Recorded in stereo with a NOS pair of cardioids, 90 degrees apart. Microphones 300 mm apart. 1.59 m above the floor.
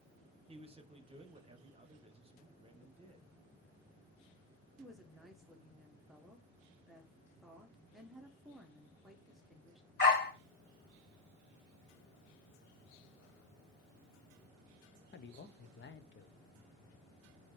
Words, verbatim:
He was simply doing what every other businessman in Raymond did. He was a nice-looking young fellow, Beth thought, and had a foreign and quite distinguished accent. I'd be awfully glad to.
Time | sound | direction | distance
0.5 | a man speaking | 20° right | 1.8 m
4.8 | a woman speaking | straight ahead | 1.5 m
10.0 | a dog barking | 35° left | 4 m
15.1 | a man speaking | 35° left | 1.2 m